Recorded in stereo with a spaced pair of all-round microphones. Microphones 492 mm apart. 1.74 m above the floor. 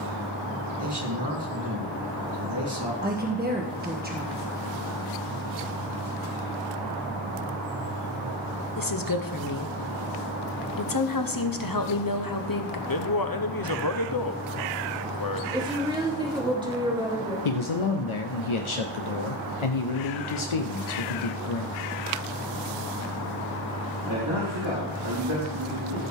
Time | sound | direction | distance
0.8 | a man speaking | 55° right (ahead or behind) | 3 m
3.0 | a woman speaking | 20° right (ahead or behind) | 1.0 m
8.8 | a woman speaking | 45° left (ahead or behind) | 1.0 m
12.9 | a man speaking | 45° left (ahead or behind) | 0.9 m
15.5 | a woman speaking | 10° right (ahead or behind) | 2.5 m
17.4 | a man speaking | 85° left | 0.7 m
24.1 | a man speaking | 70° right (ahead or behind) | 3.5 m